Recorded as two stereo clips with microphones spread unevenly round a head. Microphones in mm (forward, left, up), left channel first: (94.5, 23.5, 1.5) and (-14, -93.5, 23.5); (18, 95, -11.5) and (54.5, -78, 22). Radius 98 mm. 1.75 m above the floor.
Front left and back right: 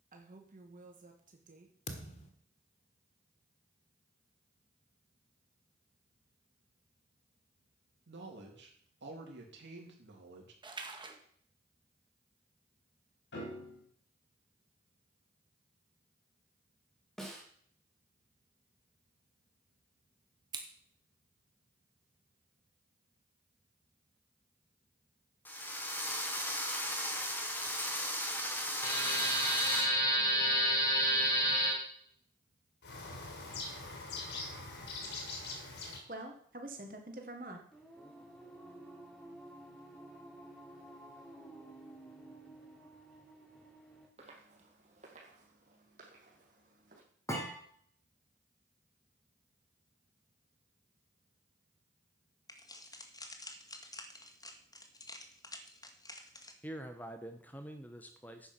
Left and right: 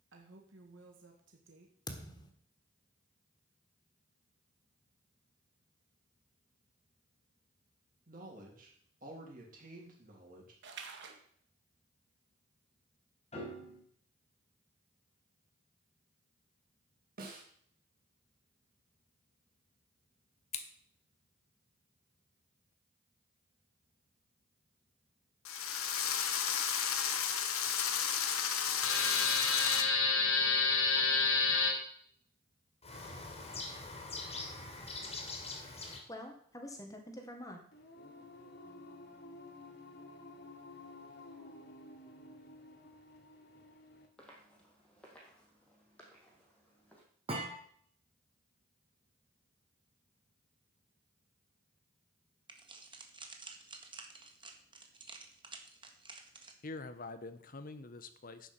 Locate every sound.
0.1 s a woman speaking: 100° right, 1.8 m
1.9 s a thud: 35° left, 1.5 m
8.1 s a man speaking: 130° right, 3.5 m
10.6 s a splash: 75° right, 1.9 m
13.3 s a piano: 45° left, 5 m
17.2 s a snare drum: 40° right, 3 m
20.5 s scissors: 165° left, 0.9 m
25.4 s a drill: 130° left, 1.1 m
28.8 s a buzzer: 120° left, 3.5 m
32.8 s a bird: 45° left, 3 m
36.1 s a woman speaking: 175° left, 1.8 m
37.7 s singing: 140° left, 2 m
44.2 s footsteps: 165° right, 2.5 m; by 47.0 s 170° right, 4 m
47.3 s a thud: 25° right, 5 m
52.5 s keys jangling: 20° right, 1.8 m
56.6 s a man speaking: 135° left, 0.8 m